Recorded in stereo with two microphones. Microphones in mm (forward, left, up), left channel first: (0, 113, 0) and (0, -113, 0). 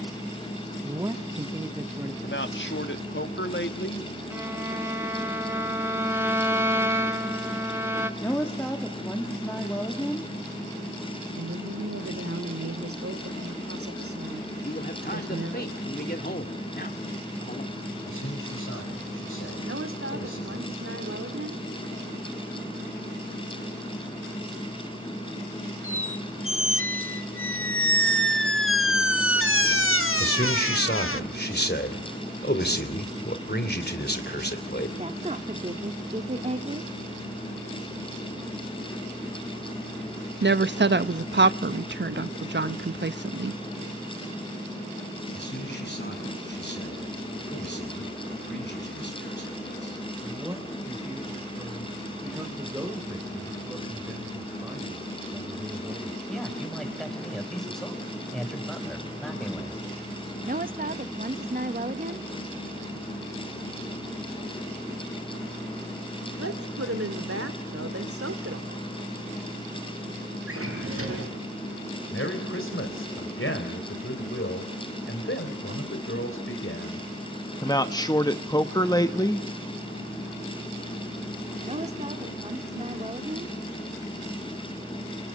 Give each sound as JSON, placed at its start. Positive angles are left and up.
{"t": 0.8, "sound": "a man speaking", "side_deg": -15, "distance_m": 1.1}
{"t": 2.2, "sound": "a man speaking", "side_deg": 55, "distance_m": 1.6}
{"t": 4.3, "sound": "a violin", "side_deg": -10, "distance_m": 1.5}
{"t": 8.2, "sound": "a woman speaking", "side_deg": 10, "distance_m": 1.9}
{"t": 11.4, "sound": "a woman speaking", "side_deg": -75, "distance_m": 2.5}
{"t": 14.6, "sound": "a man speaking", "side_deg": 45, "distance_m": 2.0}
{"t": 18.1, "sound": "a man speaking", "side_deg": 75, "distance_m": 5.0}
{"t": 19.6, "sound": "a woman speaking", "side_deg": -65, "distance_m": 2.5}
{"t": 25.8, "sound": "a squeak", "side_deg": 65, "distance_m": 1.0}
{"t": 30.2, "sound": "a man speaking", "side_deg": 45, "distance_m": 2.5}
{"t": 35.0, "sound": "a woman speaking", "side_deg": -30, "distance_m": 1.5}
{"t": 40.4, "sound": "a woman speaking", "side_deg": -50, "distance_m": 0.7}
{"t": 45.3, "sound": "a man speaking", "side_deg": 50, "distance_m": 7.5}
{"t": 50.2, "sound": "a man speaking", "side_deg": -10, "distance_m": 3.0}
{"t": 56.3, "sound": "a man speaking", "side_deg": 0, "distance_m": 6.0}
{"t": 60.5, "sound": "a woman speaking", "side_deg": -40, "distance_m": 0.7}
{"t": 66.4, "sound": "a woman speaking", "side_deg": -80, "distance_m": 2.0}
{"t": 70.5, "sound": "a drawer", "side_deg": -75, "distance_m": 7.5}
{"t": 72.1, "sound": "a man speaking", "side_deg": 65, "distance_m": 3.0}
{"t": 77.6, "sound": "a man speaking", "side_deg": 15, "distance_m": 0.8}
{"t": 81.6, "sound": "a woman speaking", "side_deg": -30, "distance_m": 1.6}